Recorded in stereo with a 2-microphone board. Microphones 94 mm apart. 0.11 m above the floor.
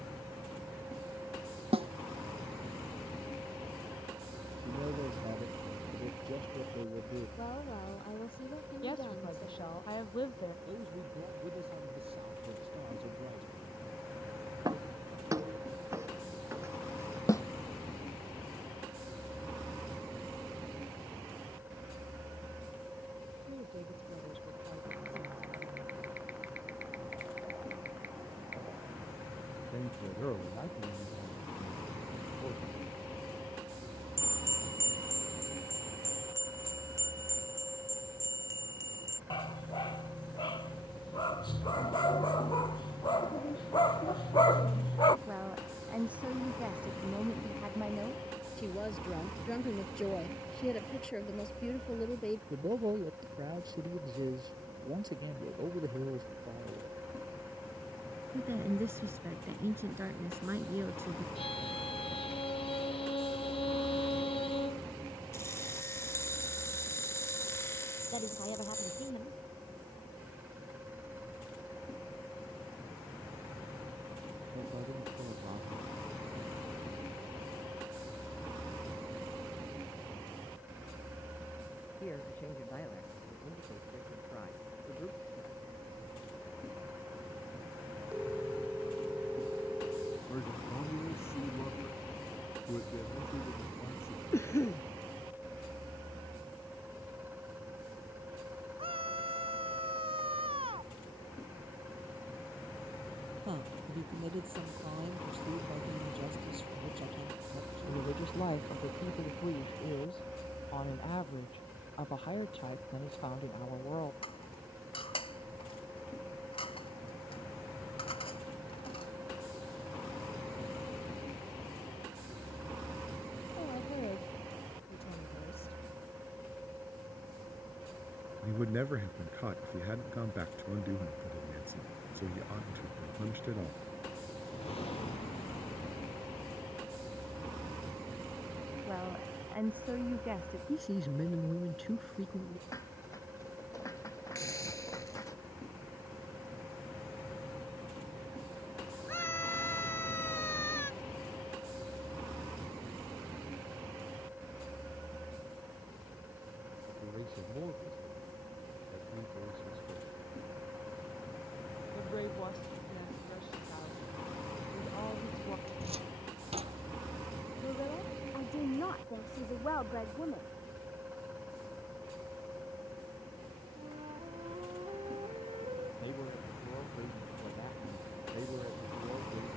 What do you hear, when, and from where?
1.7 s a snare drum: 75° right (ahead or behind)
4.5 s a man speaking: 55° right (ahead or behind)
7.4 s a woman speaking: 65° left (ahead or behind)
8.8 s a woman speaking: 50° left (ahead or behind)
10.7 s a man speaking: 75° right (ahead or behind)
14.7 s footsteps: 40° right (ahead or behind); by 17.2 s 25° right (ahead or behind)
17.3 s a snare drum: 35° left (ahead or behind)
23.4 s a woman speaking: 75° right (ahead or behind)
24.9 s typing on a keyboard: 20° right (ahead or behind)
29.5 s a man speaking: 30° left (ahead or behind)
34.2 s a bell: 30° right (ahead or behind)
39.3 s a dog barking: 50° left (ahead or behind)
45.3 s a woman speaking: 15° right (ahead or behind)
48.6 s a woman speaking: 10° left (ahead or behind)
52.5 s a man speaking: 45° right (ahead or behind)
58.3 s a woman speaking: 25° right (ahead or behind)
61.4 s a violin: 70° left (ahead or behind)
65.3 s keys jangling: 25° left (ahead or behind)
68.1 s a woman speaking: 55° left (ahead or behind)
74.5 s a man speaking: 75° right (ahead or behind)
82.0 s a man speaking: 20° left (ahead or behind)
88.1 s a phone ringing: 15° right (ahead or behind)
90.3 s a man speaking: 25° left (ahead or behind)
94.3 s a cough: 30° left (ahead or behind)
98.8 s a scream: 65° right (ahead or behind)
103.4 s a woman speaking: 65° right (ahead or behind)
107.9 s a woman speaking: 60° left (ahead or behind)
114.2 s dishes clattering: 65° left (ahead or behind)
123.6 s a woman speaking: 75° left (ahead or behind)
128.4 s a man speaking: 25° right (ahead or behind)
134.5 s a whoosh: 85° left
138.9 s a woman speaking: 15° right (ahead or behind)
140.7 s a man speaking: centre (ahead or behind)
142.7 s dishes clattering: 35° left (ahead or behind)
144.3 s a hiss: 35° left (ahead or behind)
149.1 s a scream: 25° left (ahead or behind)
156.9 s a man speaking: 50° right (ahead or behind)
161.9 s a woman speaking: 45° left (ahead or behind)
165.7 s a cupboard door: 80° right
167.6 s a woman speaking: 35° left (ahead or behind)
173.8 s a flute: 80° right
176.0 s a man speaking: 55° left (ahead or behind)
178.3 s a man speaking: 45° right (ahead or behind)